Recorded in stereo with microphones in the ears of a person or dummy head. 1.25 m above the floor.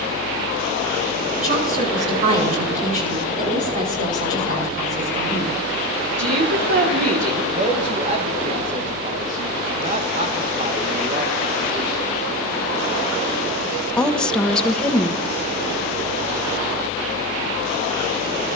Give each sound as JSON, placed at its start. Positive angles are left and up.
{"t": 1.4, "sound": "a woman speaking", "side_deg": -35, "distance_m": 5.5}
{"t": 6.2, "sound": "a woman speaking", "side_deg": -80, "distance_m": 2.5}
{"t": 7.5, "sound": "a man speaking", "side_deg": -35, "distance_m": 1.6}
{"t": 14.0, "sound": "a woman speaking", "side_deg": 5, "distance_m": 1.0}